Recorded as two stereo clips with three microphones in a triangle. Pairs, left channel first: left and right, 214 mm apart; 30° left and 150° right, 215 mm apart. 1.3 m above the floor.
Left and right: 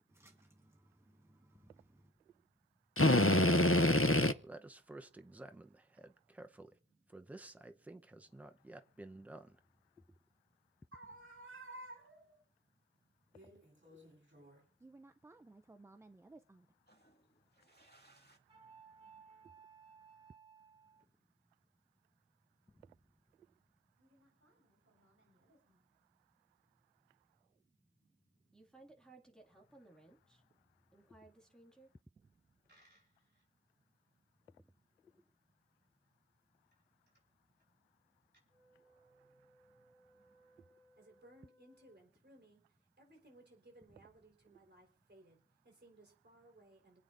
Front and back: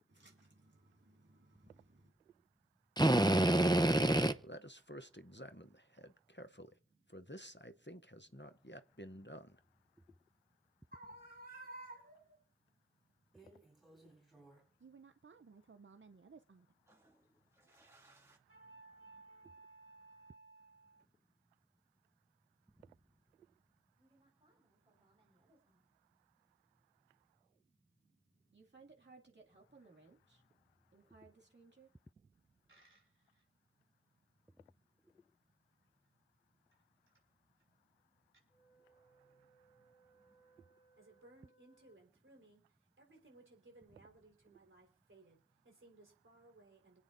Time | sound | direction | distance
0.1 | a splash | 165° right | 2.5 m
3.0 | a drill | 100° left | 0.6 m
4.4 | a man speaking | 5° right | 0.7 m
10.9 | a scream | 105° right | 5.5 m
13.3 | a drawer | 60° right | 9 m
14.8 | a woman speaking | 170° right | 0.5 m
16.9 | a toilet flushing | 135° left | 2.5 m
18.5 | a flute | 155° right | 3.5 m
24.0 | a woman speaking | 85° right | 5 m
28.5 | a woman speaking | 175° left | 2 m
32.7 | a dropped coin | 130° right | 4.5 m
38.5 | a flute | 85° right | 4 m
41.0 | a woman speaking | 130° right | 4 m